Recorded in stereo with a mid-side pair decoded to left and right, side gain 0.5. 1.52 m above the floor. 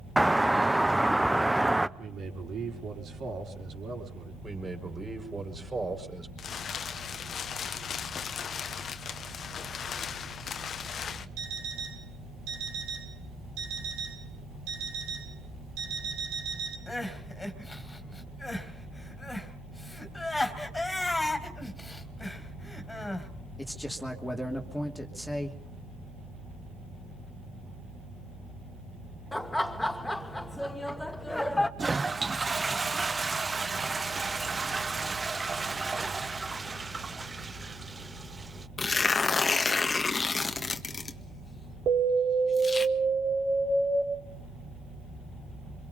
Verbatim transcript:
We may believe what is false as well as what is, we may believe what is false as It's just like whether an appointed, say...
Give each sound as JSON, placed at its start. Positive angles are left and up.
{"t": 0.2, "sound": "a doorbell", "azimuth_deg": -5, "distance_m": 0.7}
{"t": 2.0, "sound": "a man speaking", "azimuth_deg": -55, "distance_m": 5.0}
{"t": 4.4, "sound": "a man speaking", "azimuth_deg": -20, "distance_m": 5.0}
{"t": 6.4, "sound": "crumpling", "azimuth_deg": 55, "distance_m": 1.3}
{"t": 11.4, "sound": "an alarm clock", "azimuth_deg": -70, "distance_m": 6.5}
{"t": 16.9, "sound": "crying", "azimuth_deg": 20, "distance_m": 3.5}
{"t": 23.6, "sound": "a man speaking", "azimuth_deg": 10, "distance_m": 2.5}
{"t": 29.3, "sound": "laughter", "azimuth_deg": 15, "distance_m": 2.0}
{"t": 31.8, "sound": "a toilet flushing", "azimuth_deg": -20, "distance_m": 0.5}
{"t": 38.8, "sound": "tearing paper", "azimuth_deg": 30, "distance_m": 1.6}
{"t": 41.9, "sound": "an alarm", "azimuth_deg": -55, "distance_m": 4.0}